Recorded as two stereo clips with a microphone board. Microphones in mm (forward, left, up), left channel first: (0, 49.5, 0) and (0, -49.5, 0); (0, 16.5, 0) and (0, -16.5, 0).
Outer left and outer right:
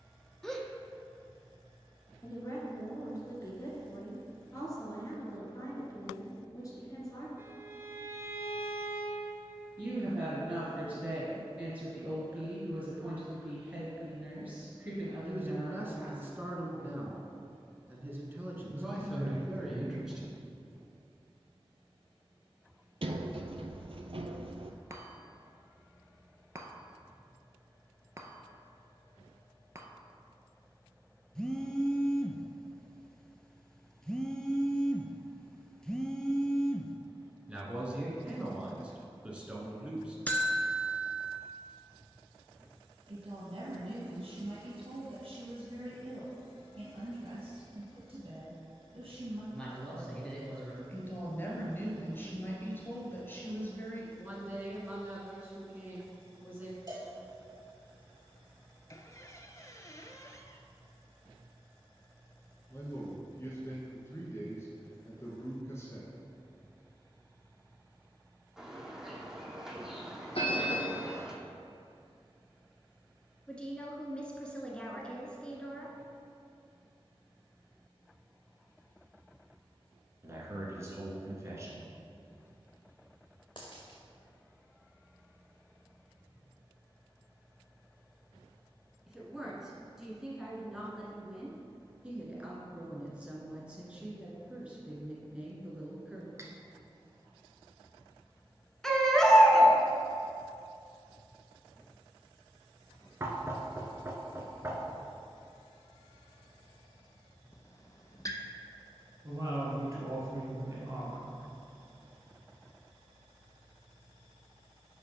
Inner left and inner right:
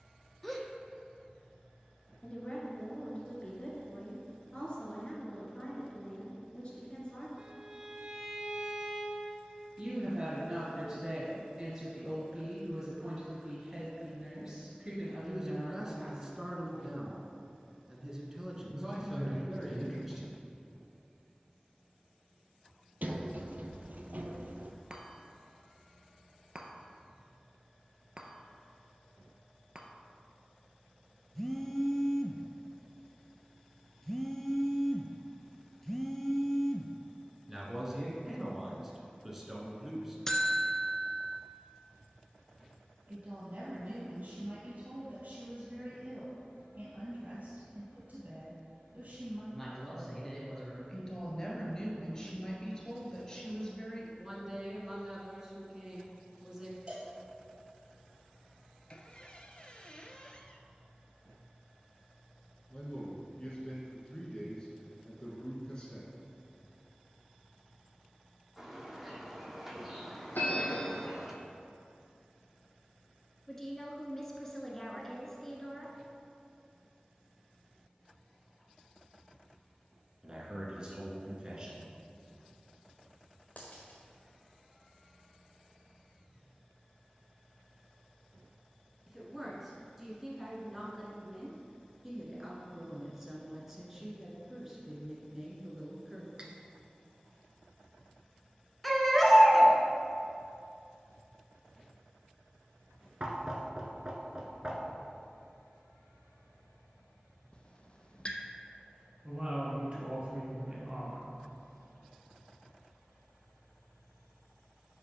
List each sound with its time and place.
0.4 s a gasp: 5° left (ahead or behind), 0.9 m
2.2 s a woman speaking: 35° left (ahead or behind), 2 m
7.4 s a violin: 25° right (ahead or behind), 0.8 m
9.8 s a woman speaking: 20° right (ahead or behind), 2 m
15.2 s a man speaking: 20° right (ahead or behind), 1.1 m
18.7 s a man speaking: 5° right (ahead or behind), 1.7 m
23.0 s a sliding door: 70° right (ahead or behind), 0.6 m
24.9 s a chime: 30° right (ahead or behind), 0.8 m
31.4 s a phone buzzing: 5° left (ahead or behind), 0.5 m
37.5 s a man speaking: 10° right (ahead or behind), 1.3 m
40.3 s a buzzer: 15° left (ahead or behind), 0.7 m
43.1 s a woman speaking: 65° right (ahead or behind), 2.5 m
49.5 s a man speaking: 10° left (ahead or behind), 2.5 m
50.9 s a woman speaking: 20° left (ahead or behind), 1.6 m
54.2 s a woman speaking: 20° right (ahead or behind), 1.7 m
56.9 s a cowbell: 40° right (ahead or behind), 1.9 m
58.9 s a squeak: 35° left (ahead or behind), 0.5 m
62.7 s a man speaking: 30° left (ahead or behind), 1.3 m
68.6 s a bird: 5° right (ahead or behind), 1.1 m
70.3 s a bell: 75° left (ahead or behind), 1.7 m
73.5 s a woman speaking: 10° left (ahead or behind), 1.2 m
80.2 s a man speaking: 30° right (ahead or behind), 1.6 m
83.6 s a dropped coin: 55° left (ahead or behind), 1.6 m
89.1 s a woman speaking: 5° right (ahead or behind), 1.3 m
92.0 s a woman speaking: 10° right (ahead or behind), 1.5 m
96.4 s cutlery clinking: 30° right (ahead or behind), 0.9 m
98.8 s a baby crying: 5° left (ahead or behind), 0.9 m
103.2 s knocking: 25° right (ahead or behind), 0.9 m
107.5 s a squeak: 35° left (ahead or behind), 0.7 m
109.2 s a woman speaking: 35° right (ahead or behind), 2.5 m